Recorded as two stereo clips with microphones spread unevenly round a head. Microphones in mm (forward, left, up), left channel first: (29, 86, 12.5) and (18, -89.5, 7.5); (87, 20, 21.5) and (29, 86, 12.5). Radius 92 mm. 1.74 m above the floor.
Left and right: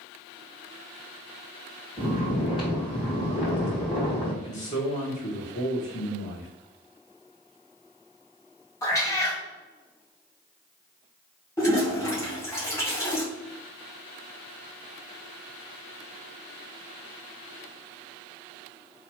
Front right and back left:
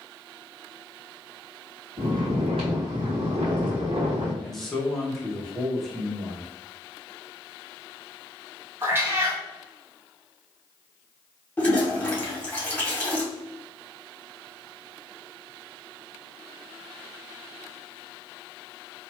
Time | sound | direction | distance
2.0 | snoring | 145° left | 1.3 m
4.4 | a man speaking | 40° left | 1.6 m
8.8 | a cat meowing | 110° left | 0.9 m
11.6 | a toilet flushing | 15° left | 2 m